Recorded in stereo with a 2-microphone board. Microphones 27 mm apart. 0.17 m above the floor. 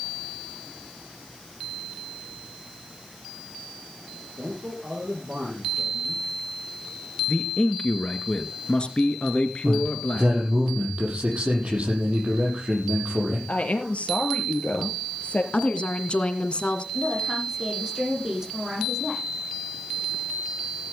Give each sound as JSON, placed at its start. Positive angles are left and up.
{"t": 4.4, "sound": "a man speaking", "side_deg": -70, "distance_m": 6.0}
{"t": 7.3, "sound": "a man speaking", "side_deg": 40, "distance_m": 2.5}
{"t": 9.6, "sound": "a man speaking", "side_deg": -50, "distance_m": 7.5}
{"t": 13.5, "sound": "a woman speaking", "side_deg": 55, "distance_m": 4.0}
{"t": 15.5, "sound": "a woman speaking", "side_deg": 45, "distance_m": 2.0}
{"t": 16.9, "sound": "a woman speaking", "side_deg": -25, "distance_m": 8.5}